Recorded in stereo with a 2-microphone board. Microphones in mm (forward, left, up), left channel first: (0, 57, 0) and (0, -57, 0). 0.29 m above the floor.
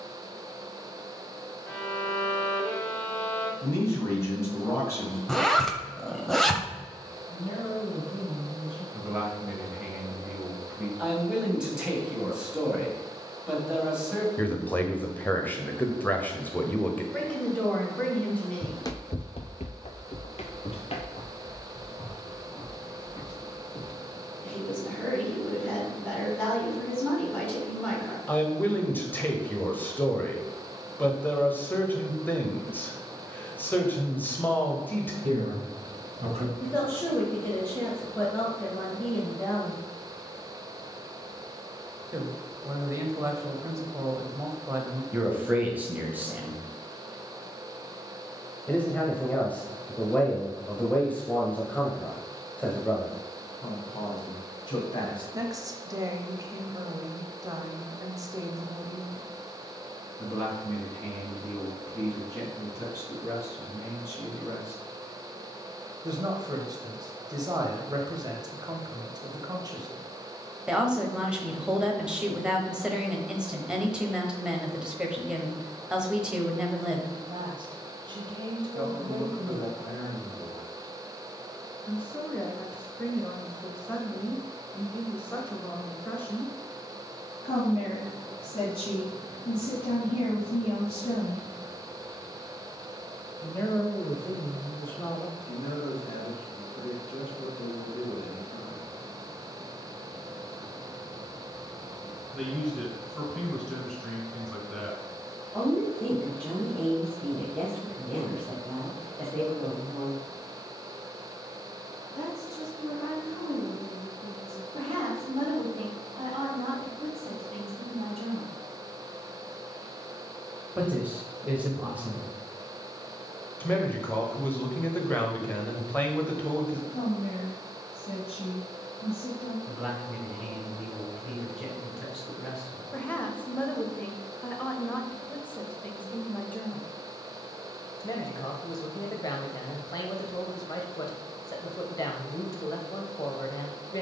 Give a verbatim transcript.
In these regions, the rocks are I'm willing to take your story, but there are certain... Hear the plague of the parish, and a good thrashing is what you will get. Break in the door and bring him to me. If he was in a hurry, he would have had better value for his money by taking my car. I am willing to take your story, but there are certain things, certain small details here. Okay. We felt sure we could get a chance to put up there when he and them. Where the intellectual principle is multiplied. You're afraid, sneered Sam. It isn't anything else but the wail of the wave swarms of Hanukkah, said the brother. Tom paused and took fast. Next day we came early, dined, and stayed the whole evening. The black maintaining the old pleader gently touched the breast of the man she addressed. Does not, for instance, desire represent the complement of the consciousness? They also admonished me to hold up and shoot without considering an instant any two mounted men of the description given, else we two would never live. At last, she came to the look of that iron door. I'm sorry I had to spring you on you so suddenly and give you such a wrong impression. Come, Mary, said she, and sit down here with me on the stone. The narrow opinion was not up to Nero's habits to predict just what they would do at any time. They used it for English dentistry and things like that. Only think of Johnny Ames being a guest for commanders like that as they were going home. That's just where I'm coming with. Perhaps Mother would think I ought not to put such things in my journal. But this is impossible. Meredithkov, who was looking at the ground again and playing with the toe of his... Come, Mary, said she, and sit down. The black knitted hand of the old pleader gently touched the breast. Perhaps Mother would think I ought not to put such things into my journal. Meredithkov, who was looking at the ground again and playing with the toe of his right foot, set the foot down, moved to the left one forward, and...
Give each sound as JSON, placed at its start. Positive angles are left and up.
{"t": 1.7, "sound": "a violin", "side_deg": 15, "distance_m": 0.9}
{"t": 3.6, "sound": "a man speaking", "side_deg": 25, "distance_m": 2.5}
{"t": 5.3, "sound": "a zipper", "side_deg": 5, "distance_m": 0.8}
{"t": 7.3, "sound": "a man speaking", "side_deg": 45, "distance_m": 2.5}
{"t": 8.9, "sound": "a man speaking", "side_deg": -10, "distance_m": 1.9}
{"t": 11.0, "sound": "a man speaking", "side_deg": -5, "distance_m": 2.0}
{"t": 14.4, "sound": "a man speaking", "side_deg": 15, "distance_m": 0.9}
{"t": 17.1, "sound": "a woman speaking", "side_deg": 10, "distance_m": 1.8}
{"t": 18.6, "sound": "running footsteps", "side_deg": 25, "distance_m": 0.7}
{"t": 24.4, "sound": "a woman speaking", "side_deg": 15, "distance_m": 3.0}
{"t": 28.3, "sound": "a man speaking", "side_deg": 20, "distance_m": 1.0}
{"t": 35.2, "sound": "a man speaking", "side_deg": -60, "distance_m": 2.0}
{"t": 36.6, "sound": "a woman speaking", "side_deg": 20, "distance_m": 1.3}
{"t": 42.1, "sound": "a man speaking", "side_deg": -25, "distance_m": 1.0}
{"t": 45.1, "sound": "a man speaking", "side_deg": -15, "distance_m": 1.4}
{"t": 48.7, "sound": "a man speaking", "side_deg": 15, "distance_m": 1.0}
{"t": 53.6, "sound": "a man speaking", "side_deg": 40, "distance_m": 2.0}
{"t": 55.3, "sound": "a woman speaking", "side_deg": -30, "distance_m": 1.0}
{"t": 60.2, "sound": "a man speaking", "side_deg": 25, "distance_m": 3.0}
{"t": 66.0, "sound": "a man speaking", "side_deg": -35, "distance_m": 1.3}
{"t": 70.7, "sound": "a woman speaking", "side_deg": -5, "distance_m": 1.2}
{"t": 77.1, "sound": "a woman speaking", "side_deg": -40, "distance_m": 1.2}
{"t": 78.8, "sound": "a man speaking", "side_deg": 20, "distance_m": 2.0}
{"t": 81.9, "sound": "a woman speaking", "side_deg": 20, "distance_m": 0.9}
{"t": 87.4, "sound": "a woman speaking", "side_deg": 50, "distance_m": 2.5}
{"t": 93.4, "sound": "a man speaking", "side_deg": 20, "distance_m": 1.1}
{"t": 95.4, "sound": "a man speaking", "side_deg": 50, "distance_m": 2.5}
{"t": 102.3, "sound": "a man speaking", "side_deg": -5, "distance_m": 2.5}
{"t": 105.5, "sound": "a woman speaking", "side_deg": 10, "distance_m": 1.7}
{"t": 112.1, "sound": "a woman speaking", "side_deg": 35, "distance_m": 3.0}
{"t": 114.7, "sound": "a woman speaking", "side_deg": -45, "distance_m": 2.0}
{"t": 120.8, "sound": "a man speaking", "side_deg": -10, "distance_m": 1.0}
{"t": 123.6, "sound": "a man speaking", "side_deg": 20, "distance_m": 1.0}
{"t": 126.9, "sound": "a woman speaking", "side_deg": 55, "distance_m": 1.7}
{"t": 129.7, "sound": "a man speaking", "side_deg": 5, "distance_m": 2.5}
{"t": 132.9, "sound": "a woman speaking", "side_deg": 15, "distance_m": 0.9}
{"t": 138.0, "sound": "a man speaking", "side_deg": 35, "distance_m": 1.1}